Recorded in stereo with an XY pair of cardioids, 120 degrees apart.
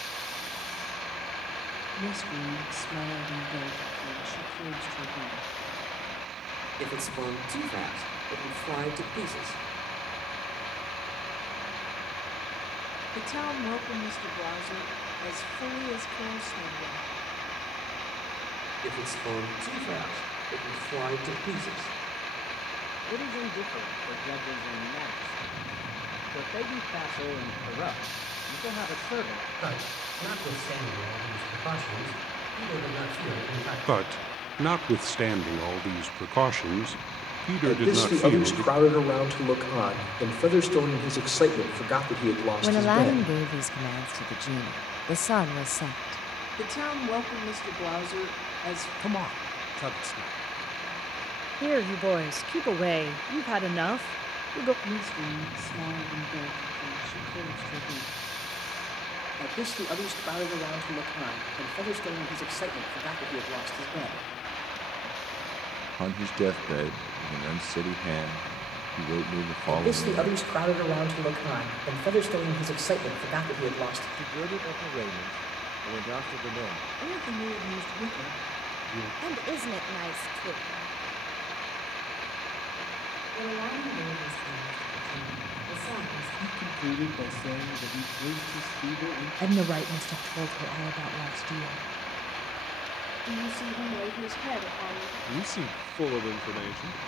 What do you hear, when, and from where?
2.0 s a woman speaking: 10° left, 2.5 m
6.8 s a man speaking: 60° right, 3.5 m
13.2 s a woman speaking: 65° left, 2 m
18.8 s a man speaking: 45° right, 4.5 m
23.1 s a man speaking: 65° left, 1.4 m
29.6 s a man speaking: 60° right, 5.5 m
33.9 s a man speaking: 45° right, 0.9 m
37.6 s a man speaking: 25° left, 4 m
42.6 s a woman speaking: 60° left, 0.5 m
46.6 s a woman speaking: 45° left, 2.5 m
49.0 s a man speaking: 35° left, 0.5 m
51.6 s a woman speaking: 15° right, 0.6 m
54.8 s a woman speaking: 5° left, 2.5 m
59.4 s a man speaking: 5° left, 3 m
66.0 s a man speaking: 50° right, 1.0 m
69.7 s a man speaking: 55° right, 4.5 m
74.2 s a man speaking: 40° right, 1.1 m
77.0 s a man speaking: 20° right, 2.5 m
79.2 s a woman speaking: 45° right, 0.7 m
83.3 s a woman speaking: 65° right, 5.5 m
86.4 s a man speaking: 60° left, 2.0 m
89.4 s a woman speaking: 35° right, 1.1 m
93.2 s a woman speaking: 20° left, 3.5 m
95.3 s a man speaking: 40° left, 0.6 m